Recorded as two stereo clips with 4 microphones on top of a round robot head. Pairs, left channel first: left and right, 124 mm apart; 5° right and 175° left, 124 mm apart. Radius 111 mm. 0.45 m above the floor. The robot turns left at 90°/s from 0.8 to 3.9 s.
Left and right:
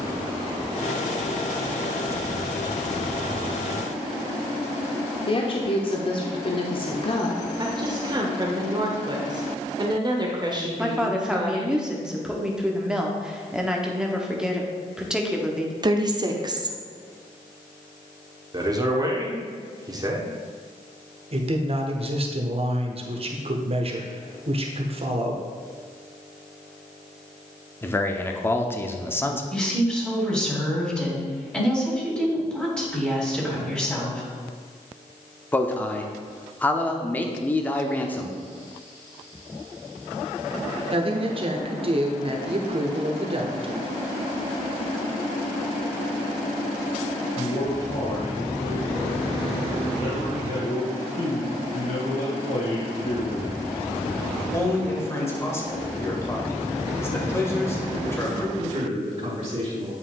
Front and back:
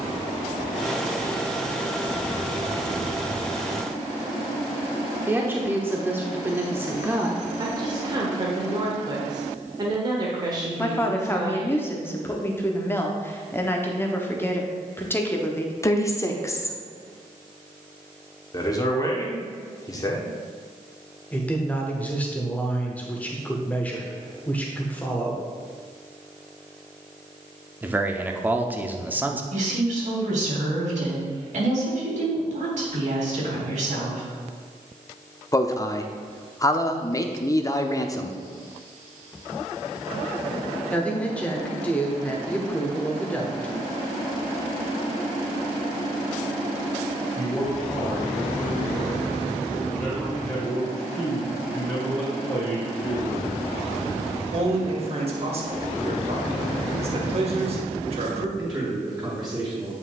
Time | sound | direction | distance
5.3 | a woman speaking | 110° left | 1.1 m
7.6 | a woman speaking | 135° right | 1.3 m
10.8 | a woman speaking | 20° right | 1.1 m
15.8 | a woman speaking | 60° right | 0.9 m
18.5 | a man speaking | 50° right | 1.4 m
21.3 | a man speaking | 80° right | 1.1 m
27.8 | a man speaking | 125° left | 0.8 m
29.5 | a woman speaking | 170° left | 3.5 m
35.5 | a man speaking | 25° left | 0.8 m
40.9 | a woman speaking | 80° right | 1.1 m
47.4 | a man speaking | 75° left | 2 m
54.3 | a man speaking | 155° left | 2 m
58.6 | a man speaking | 130° right | 3.5 m